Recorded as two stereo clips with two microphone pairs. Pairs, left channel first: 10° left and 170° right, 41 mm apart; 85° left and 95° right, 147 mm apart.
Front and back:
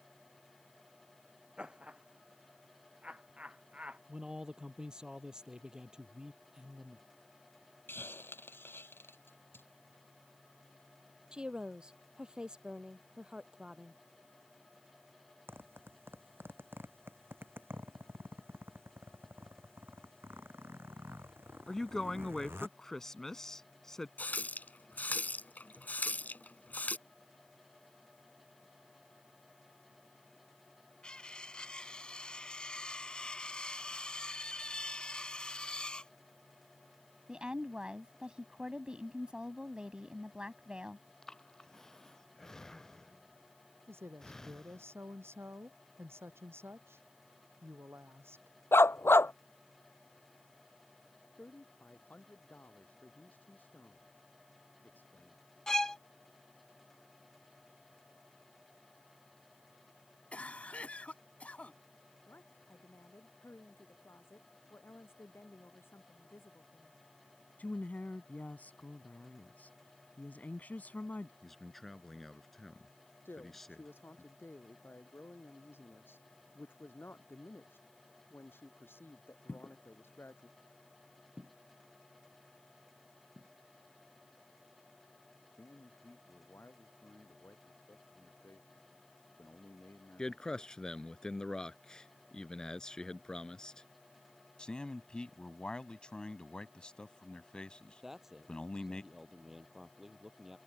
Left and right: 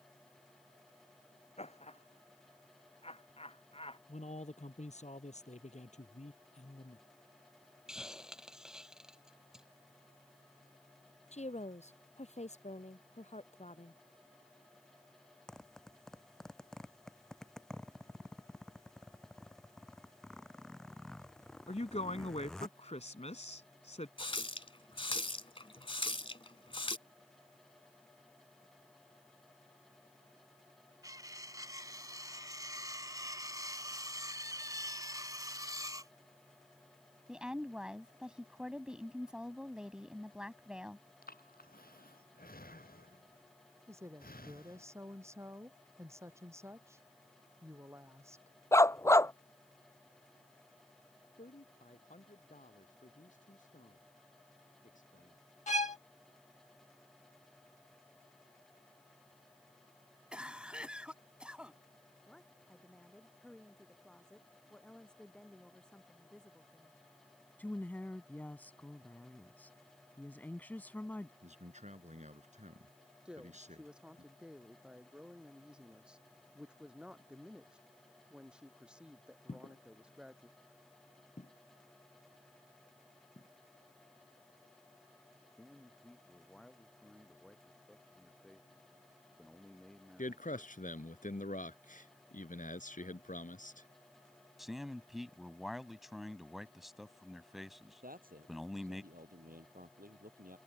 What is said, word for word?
When all the company saw this, they began to weep and lament. She arose, her face burning, her heart throbbing. "Are you going away for Christmas?" said... The end was that he courted the inconsolable lady in the black veil. "Is it as good as so-and-so and such-and-such?" you will ask. thirty-five hundred dollars for these two stones, exclaimed. "What?" I demanded, hurrying to the closet, where Ellen stood bending over something invisible to me. "To inherit, yes, Colbert, yes. He is anxious for my..." He's been traveling out of town. Still, she was haunted daily by a growing uneasiness, which was not diminished when she perceived that Veronica was gradually... He had crushed them within the rock, even as she had promised. Sam and Pete were wildly trying to wipe the stuff from their faces, That's it. but only make... The elder man promptly looking up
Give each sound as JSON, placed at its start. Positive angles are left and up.
{"t": 1.6, "sound": "laughter", "azimuth_deg": 125}
{"t": 4.1, "sound": "a man speaking", "azimuth_deg": 120}
{"t": 7.9, "sound": "a hiss", "azimuth_deg": -10}
{"t": 11.3, "sound": "a woman speaking", "azimuth_deg": 120}
{"t": 15.5, "sound": "a zipper", "azimuth_deg": 170}
{"t": 21.7, "sound": "a woman speaking", "azimuth_deg": 90}
{"t": 24.2, "sound": "a running tap", "azimuth_deg": 45}
{"t": 31.0, "sound": "cutlery clinking", "azimuth_deg": -45}
{"t": 37.3, "sound": "a woman speaking", "azimuth_deg": -175}
{"t": 41.2, "sound": "breathing", "azimuth_deg": 90}
{"t": 43.9, "sound": "a woman speaking", "azimuth_deg": -170}
{"t": 48.7, "sound": "a dog barking", "azimuth_deg": 15}
{"t": 51.4, "sound": "a man speaking", "azimuth_deg": 55}
{"t": 55.7, "sound": "a violin", "azimuth_deg": 90}
{"t": 60.3, "sound": "a cough", "azimuth_deg": -20}
{"t": 62.3, "sound": "a woman speaking", "azimuth_deg": 0}
{"t": 67.6, "sound": "a woman speaking", "azimuth_deg": 10}
{"t": 71.4, "sound": "a man speaking", "azimuth_deg": -75}
{"t": 73.2, "sound": "a woman speaking", "azimuth_deg": -15}
{"t": 79.5, "sound": "footsteps", "azimuth_deg": 45}
{"t": 85.5, "sound": "a man speaking", "azimuth_deg": -5}
{"t": 90.2, "sound": "a man speaking", "azimuth_deg": 85}
{"t": 94.6, "sound": "a man speaking", "azimuth_deg": -10}
{"t": 98.0, "sound": "a man speaking", "azimuth_deg": -90}